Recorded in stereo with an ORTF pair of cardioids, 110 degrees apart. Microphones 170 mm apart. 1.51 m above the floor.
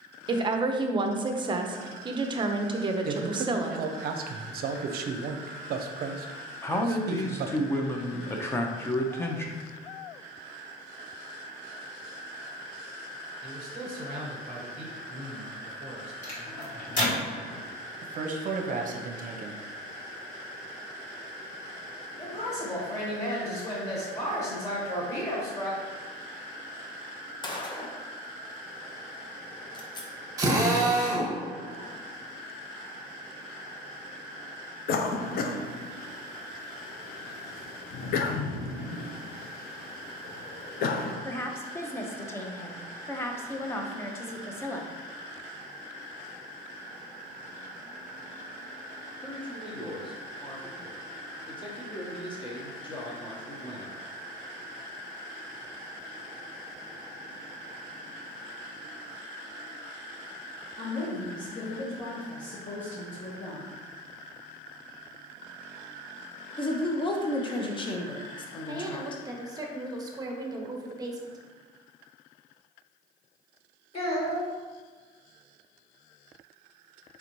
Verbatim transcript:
If ever he won success, he determined to give it yeah, to Priscilla. Asking himself if she weren't thus pressed. How did these two women attract your attention? They were still surrounded by the deep gloom of the forest. The first photographs had been taken. Impossible for any man to swim this far since our torpedo struck. Perhaps business detained him. Perhaps he went oftener to see Priscilla. Permission yours, Executive of the Estate, John Marshall Blaine. On their knees, the village Boniface supposed him to have done. There's a blue wolf in the treasure chamber. Diana looked at a certain little square window over the basement.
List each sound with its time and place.
0.3 s a woman speaking: 30° right, 0.6 m
3.0 s a man speaking: 65° right, 0.6 m
6.6 s a man speaking: 15° left, 0.6 m
13.4 s a man speaking: 35° right, 1.3 m
16.2 s a microwave: 50° left, 2.0 m
18.0 s a man speaking: 50° right, 0.7 m
22.2 s a woman speaking: 35° left, 1.7 m
27.4 s a gunshot: 25° left, 0.7 m
30.4 s a drill: 20° right, 1.3 m
34.9 s a cough: 65° left, 0.6 m
41.2 s a woman speaking: 15° left, 0.6 m
49.2 s a man speaking: 30° left, 1.1 m
60.8 s a woman speaking: 50° left, 1.0 m
66.6 s a woman speaking: 30° left, 0.7 m
68.7 s a woman speaking: 25° right, 0.8 m
73.9 s a child speaking: 35° left, 1.6 m